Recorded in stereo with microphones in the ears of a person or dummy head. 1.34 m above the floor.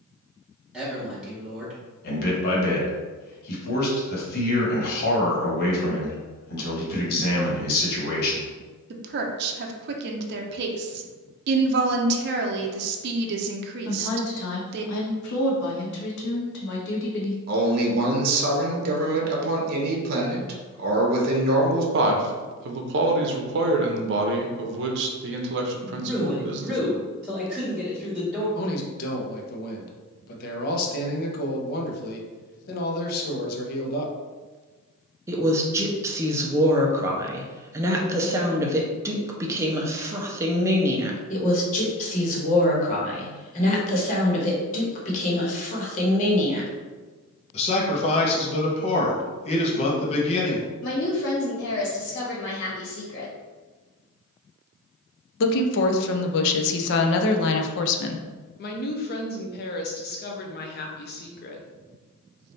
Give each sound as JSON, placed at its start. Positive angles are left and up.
{"t": 0.7, "sound": "a man speaking", "side_deg": -5, "distance_m": 1.7}
{"t": 2.0, "sound": "a man speaking", "side_deg": 55, "distance_m": 1.5}
{"t": 8.9, "sound": "a woman speaking", "side_deg": -60, "distance_m": 0.6}
{"t": 13.8, "sound": "a woman speaking", "side_deg": 70, "distance_m": 1.2}
{"t": 17.5, "sound": "a man speaking", "side_deg": -55, "distance_m": 1.0}
{"t": 21.9, "sound": "a man speaking", "side_deg": -65, "distance_m": 0.8}
{"t": 25.8, "sound": "a man speaking", "side_deg": 5, "distance_m": 1.7}
{"t": 28.6, "sound": "a man speaking", "side_deg": 55, "distance_m": 0.9}
{"t": 35.3, "sound": "a woman speaking", "side_deg": -15, "distance_m": 0.7}
{"t": 41.3, "sound": "a woman speaking", "side_deg": 40, "distance_m": 1.4}
{"t": 47.5, "sound": "a man speaking", "side_deg": 35, "distance_m": 0.9}
{"t": 50.8, "sound": "a woman speaking", "side_deg": 75, "distance_m": 1.5}
{"t": 55.4, "sound": "a woman speaking", "side_deg": 60, "distance_m": 0.6}
{"t": 58.6, "sound": "a woman speaking", "side_deg": 50, "distance_m": 0.6}